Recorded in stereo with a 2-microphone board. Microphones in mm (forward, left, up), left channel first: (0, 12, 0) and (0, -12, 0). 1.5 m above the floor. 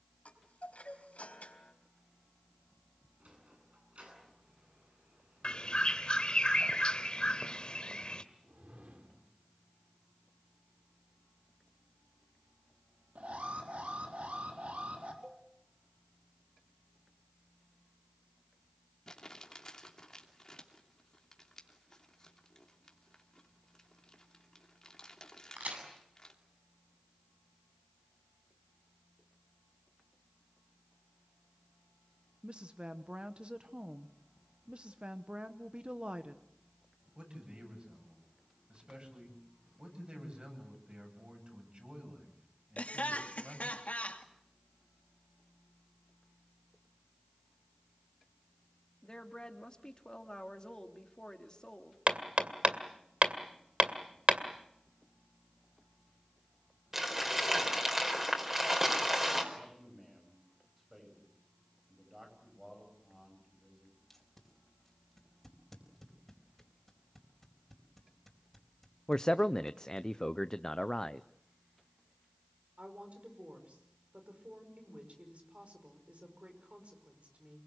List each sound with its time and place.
0.2 s a chime: 75° left (ahead or behind), 4 m
3.2 s a sliding door: 55° right (ahead or behind), 8.5 m
5.4 s a bird: 45° left (ahead or behind), 1.5 m
8.4 s a whoosh: 80° right, 3 m
13.2 s an alarm: 70° right (ahead or behind), 4 m
15.2 s a cowbell: 30° right (ahead or behind), 2.5 m
19.1 s crumpling: 25° left (ahead or behind), 2.5 m
25.6 s a crack: 80° right, 8 m
32.4 s a woman speaking: 45° right (ahead or behind), 1.2 m
37.1 s a man speaking: 50° right (ahead or behind), 9.5 m
42.8 s laughter: 85° left, 2.5 m
49.0 s a woman speaking: 35° left (ahead or behind), 2.5 m
52.1 s hammering: 50° right (ahead or behind), 2 m
56.9 s crumpling: 15° right (ahead or behind), 4.5 m
59.5 s a man speaking: 10° right (ahead or behind), 10 m
64.1 s tape being pulled: 10° left (ahead or behind), 4.5 m
69.1 s a man speaking: 30° left (ahead or behind), 0.5 m
72.8 s a woman speaking: 55° right (ahead or behind), 5.5 m